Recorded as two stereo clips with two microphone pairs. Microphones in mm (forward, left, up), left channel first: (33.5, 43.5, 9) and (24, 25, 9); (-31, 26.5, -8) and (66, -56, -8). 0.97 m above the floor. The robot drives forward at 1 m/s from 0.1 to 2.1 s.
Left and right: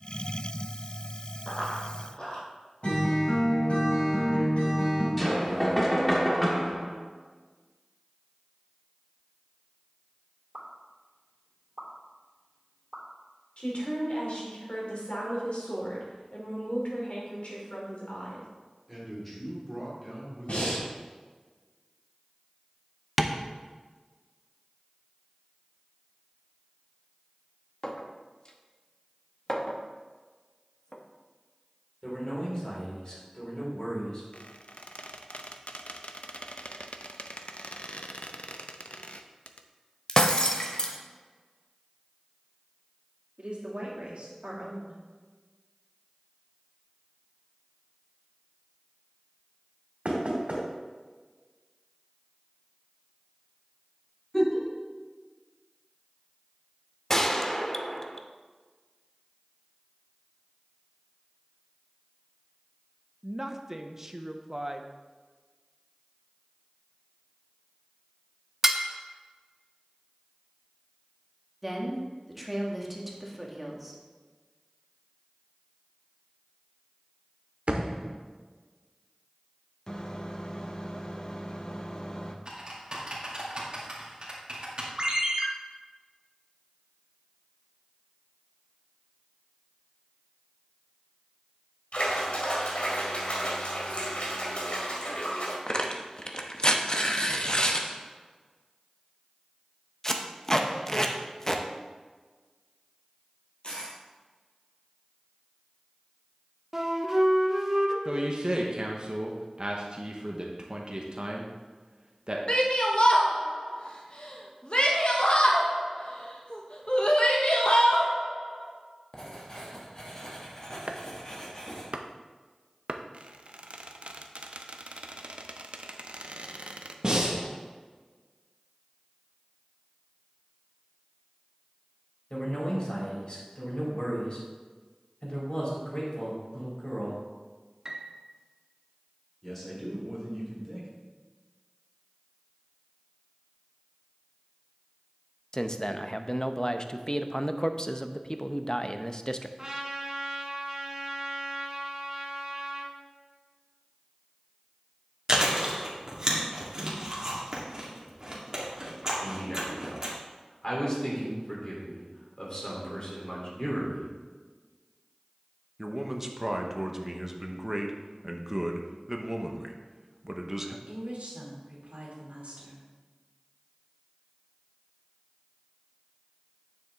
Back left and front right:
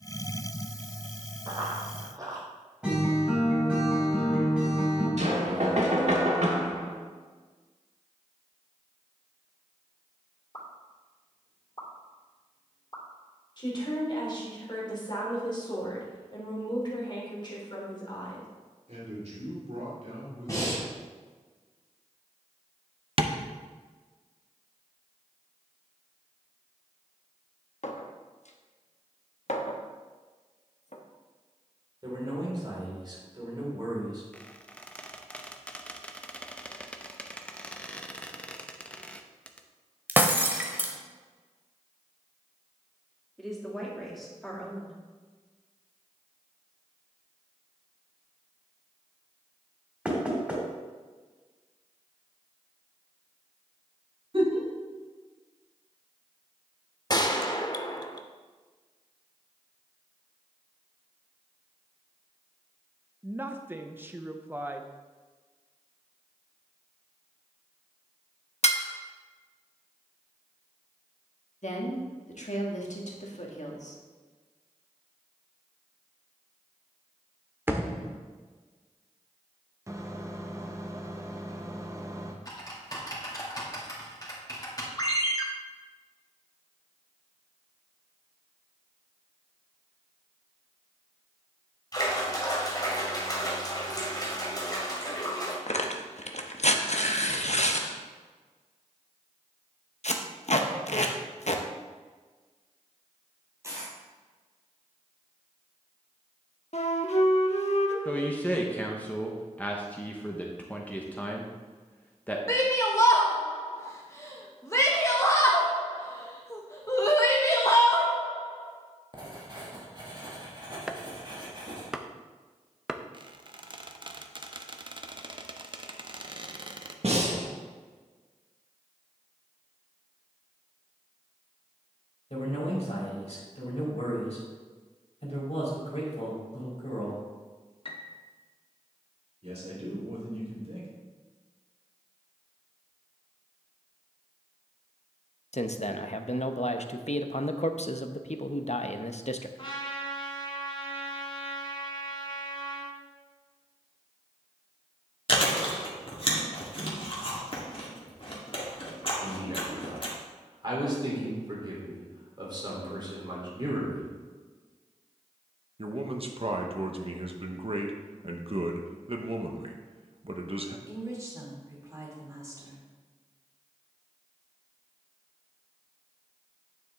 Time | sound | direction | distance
1.5 | running footsteps | 15° left | 3 m
2.8 | a guitar | 40° left | 3.5 m
5.2 | knocking | 15° right | 1.4 m
10.5 | a pop | 165° right | 3 m
13.6 | a woman speaking | 90° left | 3 m
18.9 | a man speaking | 15° right | 3.5 m
20.5 | breathing | 75° left | 4 m
23.2 | tapping | 25° right | 0.7 m
27.8 | a clink | 115° left | 0.8 m
32.0 | a man speaking | 15° left | 4 m
34.3 | a squeak | 60° left | 0.6 m
40.1 | breaking glass | 30° left | 1.0 m
43.4 | a woman speaking | 130° right | 2.5 m
50.0 | knocking | 120° right | 2.5 m
54.3 | a giggle | 5° left | 2 m
57.1 | a gunshot | 110° left | 0.7 m
63.2 | a woman speaking | 70° right | 0.6 m
68.6 | dishes clattering | 170° left | 0.8 m
71.6 | a woman speaking | 155° left | 1.5 m
77.7 | a thud | 110° right | 1.2 m
79.9 | a microwave | 20° left | 0.9 m
82.5 | typing on a keyboard | 160° right | 2 m
85.0 | a ringtone | 160° right | 1.5 m
91.9 | a splash | 80° left | 1.8 m
95.7 | tearing paper | 115° left | 0.8 m
100.0 | tape being pulled | 125° left | 0.8 m
103.6 | a dropped coin | 25° left | 3.5 m
106.7 | a flute | 170° left | 0.8 m
108.0 | a man speaking | 145° right | 0.9 m
112.5 | a shout | 80° left | 1.3 m
119.1 | writing | 10° left | 2 m
120.9 | chopping | 120° right | 0.6 m
123.1 | a squeak | 90° right | 0.6 m
127.0 | breathing | 65° right | 1.3 m
132.3 | a man speaking | 105° left | 4 m
137.8 | a piano | straight behind | 0.9 m
139.4 | a man speaking | 10° right | 3.5 m
145.5 | a man speaking | 115° left | 0.6 m
149.6 | a trumpet | 175° right | 1.6 m
155.3 | chewing | 175° right | 1.8 m
159.2 | a man speaking | 10° left | 3 m
165.8 | a man speaking | 45° right | 1.0 m
170.9 | a woman speaking | 105° right | 2.5 m